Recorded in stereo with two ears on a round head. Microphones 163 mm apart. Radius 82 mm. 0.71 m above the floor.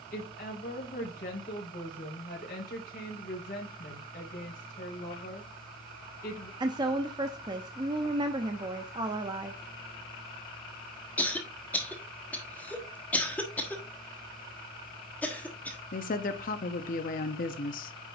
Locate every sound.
0.1 s a woman speaking: 50° left (ahead or behind), 3.5 m
6.6 s a woman speaking: 25° right (ahead or behind), 0.7 m
11.2 s a cough: 10° left (ahead or behind), 1.2 m
15.9 s a woman speaking: 50° left (ahead or behind), 0.7 m